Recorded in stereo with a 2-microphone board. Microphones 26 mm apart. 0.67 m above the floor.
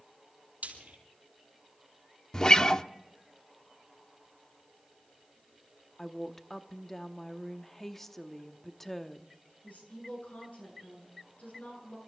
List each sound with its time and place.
0.6 s frying: 65° right (ahead or behind), 3.5 m
2.3 s a guitar: 30° left (ahead or behind), 0.5 m
6.0 s a woman speaking: 10° left (ahead or behind), 0.9 m
9.6 s a woman speaking: 75° left (ahead or behind), 8.5 m